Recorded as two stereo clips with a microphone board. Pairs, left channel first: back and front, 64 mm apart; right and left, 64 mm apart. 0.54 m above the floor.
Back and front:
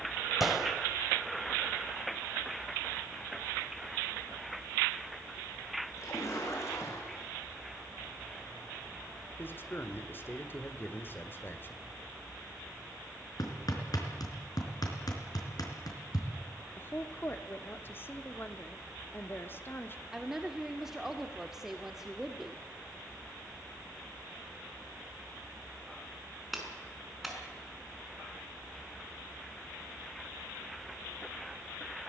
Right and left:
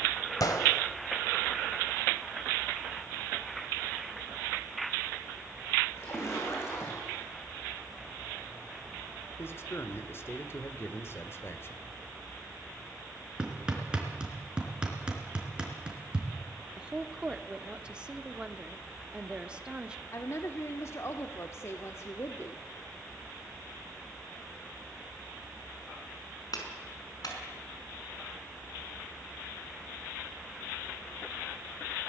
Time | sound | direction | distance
0.4 | a gunshot | 85° right | 2.5 m
6.0 | a splash | 135° right | 6.5 m
9.4 | a man speaking | 130° right | 2.0 m
13.4 | hammering | 165° left | 4 m
16.8 | a woman speaking | 155° left | 1.3 m
20.1 | a woman speaking | 80° right | 1.2 m
26.5 | a clap | 90° right | 5 m